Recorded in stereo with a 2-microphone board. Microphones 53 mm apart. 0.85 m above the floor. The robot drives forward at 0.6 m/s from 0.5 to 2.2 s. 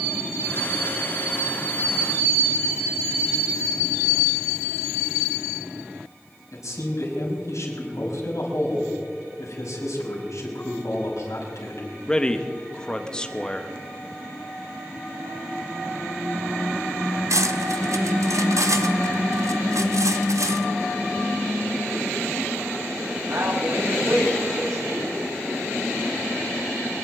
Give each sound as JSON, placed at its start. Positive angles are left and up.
{"t": 6.5, "sound": "a man speaking", "side_deg": 80, "distance_m": 6.5}
{"t": 12.1, "sound": "a man speaking", "side_deg": 20, "distance_m": 1.2}
{"t": 17.3, "sound": "cutlery clinking", "side_deg": -80, "distance_m": 1.2}
{"t": 23.3, "sound": "a man speaking", "side_deg": -70, "distance_m": 6.5}